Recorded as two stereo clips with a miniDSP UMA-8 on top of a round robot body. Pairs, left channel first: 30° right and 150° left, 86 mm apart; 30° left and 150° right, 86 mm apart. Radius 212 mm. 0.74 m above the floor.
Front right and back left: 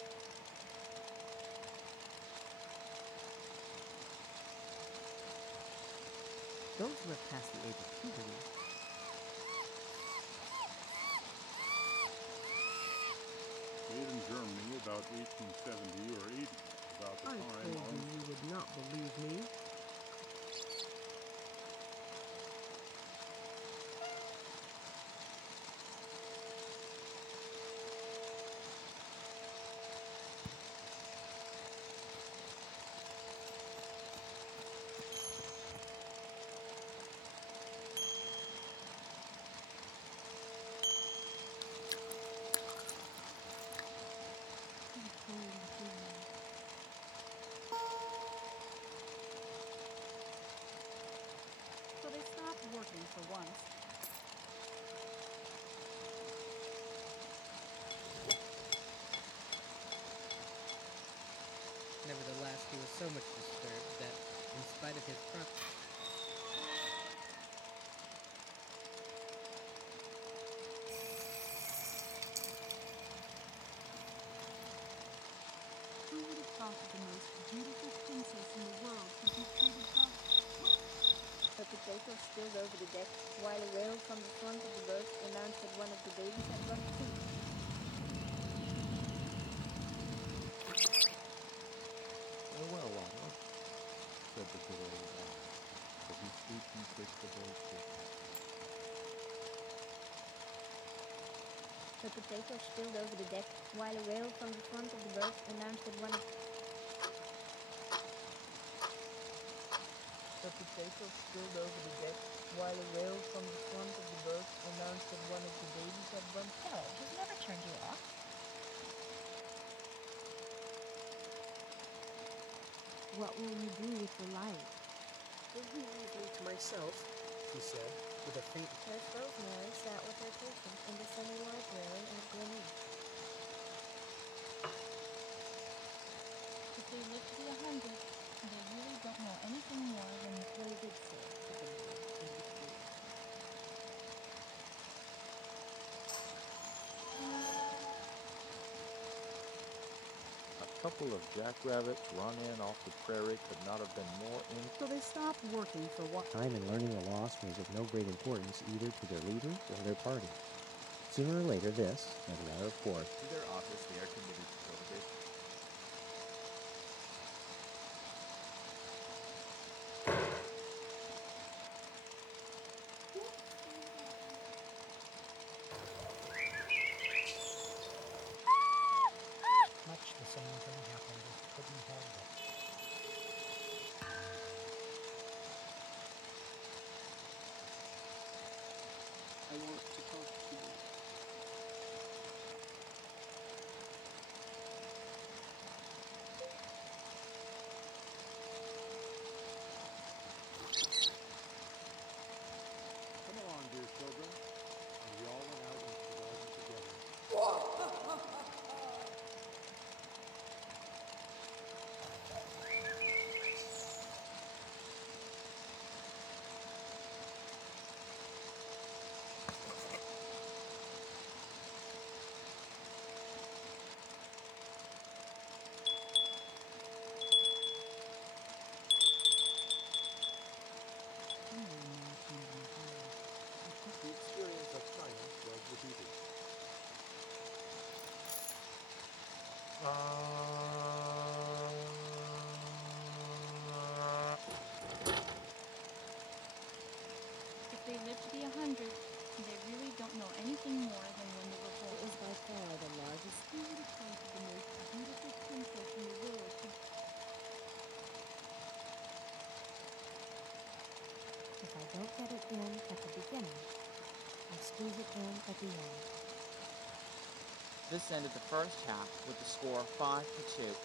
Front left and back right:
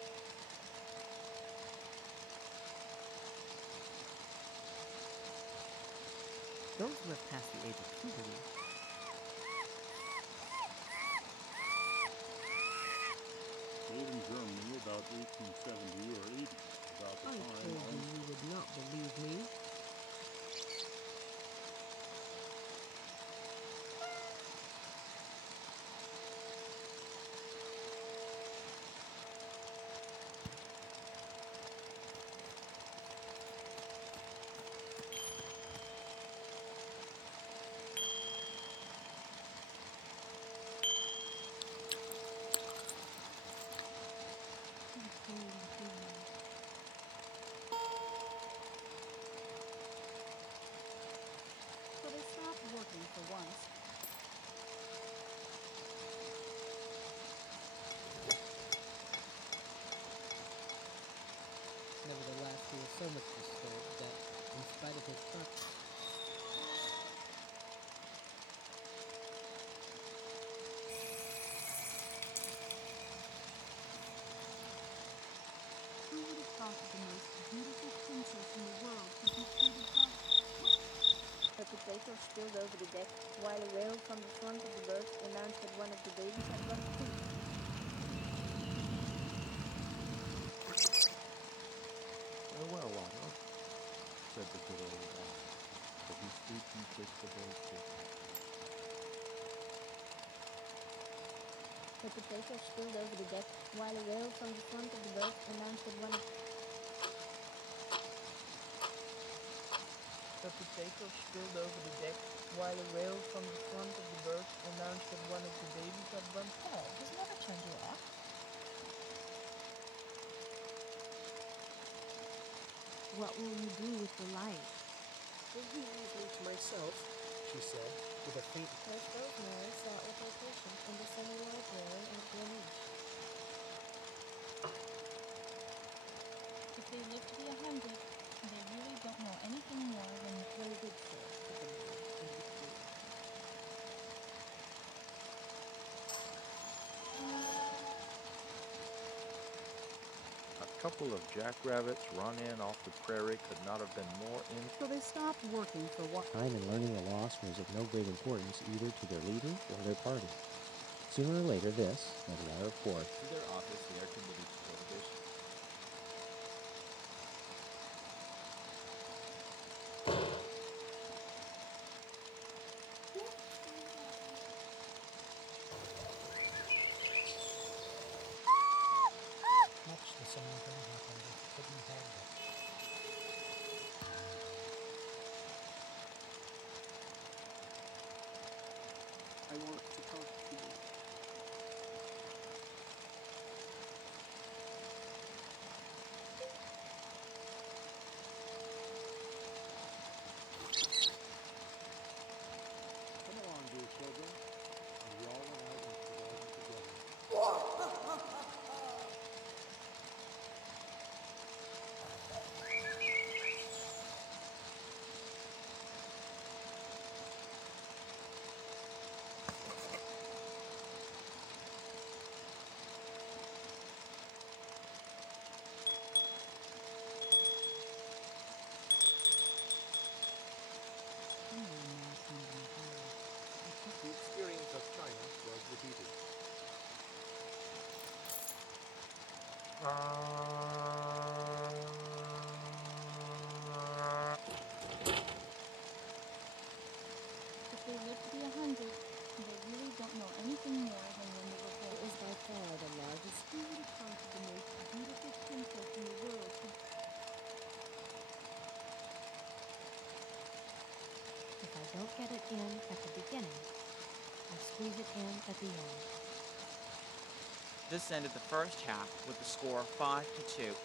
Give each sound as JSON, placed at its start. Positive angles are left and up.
{"t": 6.8, "sound": "a man speaking", "azimuth_deg": -85}
{"t": 8.6, "sound": "a scream", "azimuth_deg": 145}
{"t": 13.9, "sound": "a man speaking", "azimuth_deg": 35}
{"t": 17.2, "sound": "a woman speaking", "azimuth_deg": 30}
{"t": 20.3, "sound": "a bird", "azimuth_deg": 130}
{"t": 24.0, "sound": "a cat meowing", "azimuth_deg": -40}
{"t": 30.4, "sound": "footsteps", "azimuth_deg": 10}
{"t": 35.1, "sound": "a chime", "azimuth_deg": 105}
{"t": 41.6, "sound": "chewing", "azimuth_deg": 15}
{"t": 45.0, "sound": "a woman speaking", "azimuth_deg": 70}
{"t": 47.7, "sound": "a guitar", "azimuth_deg": -155}
{"t": 52.0, "sound": "a woman speaking", "azimuth_deg": 40}
{"t": 54.0, "sound": "a dropped coin", "azimuth_deg": 60}
{"t": 57.9, "sound": "a clink", "azimuth_deg": -15}
{"t": 62.0, "sound": "a man speaking", "azimuth_deg": 55}
{"t": 65.6, "sound": "a squeak", "azimuth_deg": 75}
{"t": 70.9, "sound": "a running tap", "azimuth_deg": 95}
{"t": 76.1, "sound": "a woman speaking", "azimuth_deg": 85}
{"t": 79.3, "sound": "a dog barking", "azimuth_deg": 20}
{"t": 81.6, "sound": "a woman speaking", "azimuth_deg": -90}
{"t": 86.4, "sound": "a bird", "azimuth_deg": -60}
{"t": 90.6, "sound": "a bird", "azimuth_deg": 30}
{"t": 92.5, "sound": "a man speaking", "azimuth_deg": -65}
{"t": 98.3, "sound": "a bicycle bell", "azimuth_deg": -145}
{"t": 102.0, "sound": "a woman speaking", "azimuth_deg": 45}
{"t": 105.2, "sound": "ticking", "azimuth_deg": 10}
{"t": 110.4, "sound": "a woman speaking", "azimuth_deg": -80}
{"t": 116.6, "sound": "a woman speaking", "azimuth_deg": 70}
{"t": 123.1, "sound": "a woman speaking", "azimuth_deg": 100}
{"t": 125.5, "sound": "a man speaking", "azimuth_deg": -160}
{"t": 128.9, "sound": "a woman speaking", "azimuth_deg": 25}
{"t": 134.6, "sound": "a piano", "azimuth_deg": -120}
{"t": 136.8, "sound": "a woman speaking", "azimuth_deg": 5}
{"t": 140.6, "sound": "a woman speaking", "azimuth_deg": 175}
{"t": 146.1, "sound": "a squeak", "azimuth_deg": 0}
{"t": 150.6, "sound": "a man speaking", "azimuth_deg": -40}
{"t": 154.8, "sound": "a woman speaking", "azimuth_deg": 180}
{"t": 156.3, "sound": "a man speaking", "azimuth_deg": -165}
{"t": 163.2, "sound": "a man speaking", "azimuth_deg": -155}
{"t": 170.1, "sound": "a door slam", "azimuth_deg": 40}
{"t": 173.1, "sound": "a child speaking", "azimuth_deg": 115}
{"t": 175.7, "sound": "a bird", "azimuth_deg": 60}
{"t": 178.5, "sound": "a scream", "azimuth_deg": -100}
{"t": 179.8, "sound": "a man speaking", "azimuth_deg": 45}
{"t": 182.4, "sound": "a car horn", "azimuth_deg": 145}
{"t": 184.0, "sound": "a thud", "azimuth_deg": 55}
{"t": 189.5, "sound": "a woman speaking", "azimuth_deg": 160}
{"t": 196.4, "sound": "a cowbell", "azimuth_deg": 120}
{"t": 200.5, "sound": "a bird", "azimuth_deg": -175}
{"t": 203.3, "sound": "a man speaking", "azimuth_deg": 30}
{"t": 207.3, "sound": "laughter", "azimuth_deg": 170}
{"t": 212.0, "sound": "a bird", "azimuth_deg": 100}
{"t": 219.5, "sound": "writing", "azimuth_deg": -90}
{"t": 225.9, "sound": "a bell", "azimuth_deg": -25}
{"t": 231.5, "sound": "a woman speaking", "azimuth_deg": 165}
{"t": 234.0, "sound": "a man speaking", "azimuth_deg": -65}
{"t": 237.9, "sound": "keys jangling", "azimuth_deg": 15}
{"t": 239.8, "sound": "a trumpet", "azimuth_deg": -20}
{"t": 244.5, "sound": "a rattle", "azimuth_deg": -170}
{"t": 247.7, "sound": "a woman speaking", "azimuth_deg": -115}
{"t": 251.9, "sound": "a woman speaking", "azimuth_deg": -170}
{"t": 253.5, "sound": "a woman speaking", "azimuth_deg": 135}
{"t": 256.8, "sound": "a chime", "azimuth_deg": 155}
{"t": 261.6, "sound": "a woman speaking", "azimuth_deg": 105}
{"t": 267.9, "sound": "a woman speaking", "azimuth_deg": 120}